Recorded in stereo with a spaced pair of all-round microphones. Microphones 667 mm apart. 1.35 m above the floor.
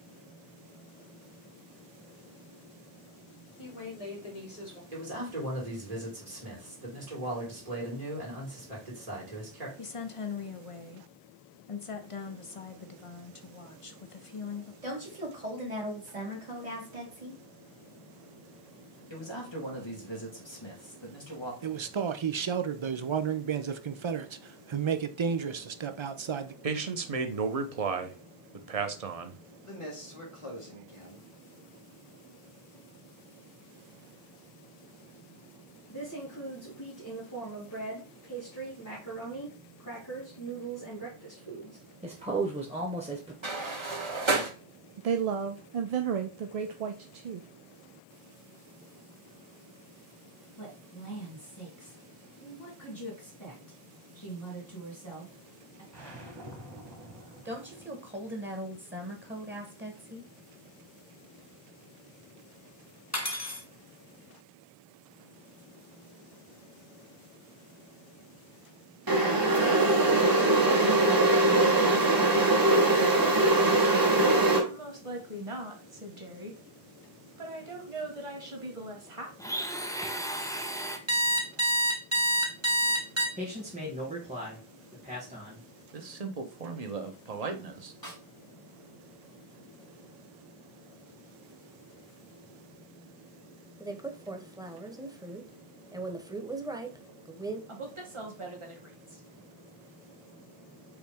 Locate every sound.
3.6 s a woman speaking: 45° left (ahead or behind), 2.5 m; by 4.8 s 80° left, 2 m
4.9 s a man speaking: 65° right (ahead or behind), 2.5 m
9.8 s a woman speaking: 50° left (ahead or behind), 0.8 m
14.8 s a woman speaking: 70° right (ahead or behind), 2.5 m
19.1 s a man speaking: 40° left (ahead or behind), 1.8 m
21.6 s a man speaking: 50° right (ahead or behind), 0.5 m
26.6 s a man speaking: 60° right (ahead or behind), 0.8 m
29.6 s a man speaking: 50° left (ahead or behind), 1.9 m
35.9 s a woman speaking: 30° left (ahead or behind), 1.5 m
42.0 s a man speaking: 10° right (ahead or behind), 0.7 m
43.4 s a sliding door: 45° right (ahead or behind), 1.2 m
45.0 s a woman speaking: 65° right (ahead or behind), 0.6 m
50.6 s a woman speaking: 35° left (ahead or behind), 3 m
55.9 s a whoosh: 35° right (ahead or behind), 1.2 m
57.5 s a woman speaking: 15° right (ahead or behind), 0.8 m
63.1 s cutlery clinking: 25° left (ahead or behind), 0.6 m
69.1 s boiling: 30° right (ahead or behind), 1.2 m
74.7 s a woman speaking: 50° right (ahead or behind), 1.7 m
79.4 s a blender: 5° left (ahead or behind), 0.5 m
81.1 s an alarm clock: 25° right (ahead or behind), 1.1 m
83.4 s a man speaking: 10° right (ahead or behind), 1.4 m
85.9 s a man speaking: 65° right (ahead or behind), 1.0 m
88.0 s a snare drum: 30° left (ahead or behind), 2.5 m
93.8 s a woman speaking: 5° right (ahead or behind), 0.7 m
97.7 s a woman speaking: 45° right (ahead or behind), 1.5 m